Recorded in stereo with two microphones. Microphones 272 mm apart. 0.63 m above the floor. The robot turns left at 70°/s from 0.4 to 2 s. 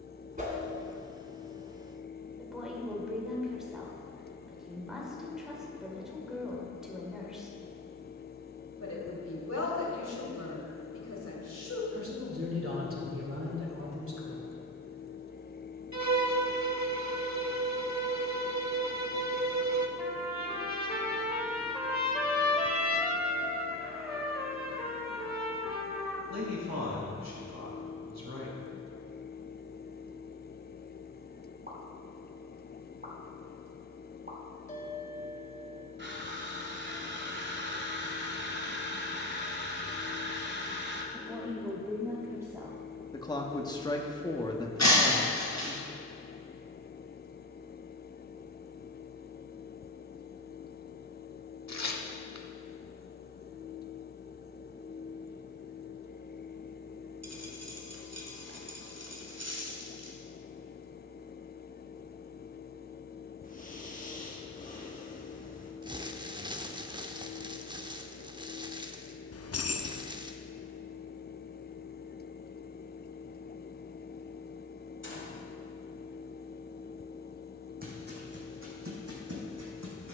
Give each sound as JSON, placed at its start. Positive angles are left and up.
{"t": 0.4, "sound": "a whoosh", "side_deg": -30, "distance_m": 1.8}
{"t": 2.4, "sound": "a woman speaking", "side_deg": 0, "distance_m": 1.9}
{"t": 8.8, "sound": "a woman speaking", "side_deg": 65, "distance_m": 2.5}
{"t": 11.9, "sound": "a man speaking", "side_deg": -50, "distance_m": 2.0}
{"t": 15.9, "sound": "a violin", "side_deg": -70, "distance_m": 0.7}
{"t": 20.0, "sound": "a trumpet", "side_deg": -10, "distance_m": 2.0}
{"t": 26.3, "sound": "a man speaking", "side_deg": -60, "distance_m": 3.0}
{"t": 31.7, "sound": "a pop", "side_deg": -35, "distance_m": 1.5}
{"t": 34.7, "sound": "a bell", "side_deg": 25, "distance_m": 1.2}
{"t": 36.0, "sound": "crushing", "side_deg": -40, "distance_m": 1.1}
{"t": 41.1, "sound": "a woman speaking", "side_deg": -10, "distance_m": 0.9}
{"t": 43.1, "sound": "a man speaking", "side_deg": 15, "distance_m": 0.9}
{"t": 44.8, "sound": "breaking glass", "side_deg": 70, "distance_m": 3.5}
{"t": 51.7, "sound": "tearing paper", "side_deg": 65, "distance_m": 0.9}
{"t": 57.2, "sound": "a dropped coin", "side_deg": -60, "distance_m": 1.5}
{"t": 63.4, "sound": "breathing", "side_deg": 25, "distance_m": 1.4}
{"t": 65.8, "sound": "crumpling", "side_deg": -15, "distance_m": 0.6}
{"t": 69.3, "sound": "keys jangling", "side_deg": 55, "distance_m": 0.5}
{"t": 75.0, "sound": "a gunshot", "side_deg": 40, "distance_m": 1.5}
{"t": 77.8, "sound": "footsteps", "side_deg": -30, "distance_m": 2.5}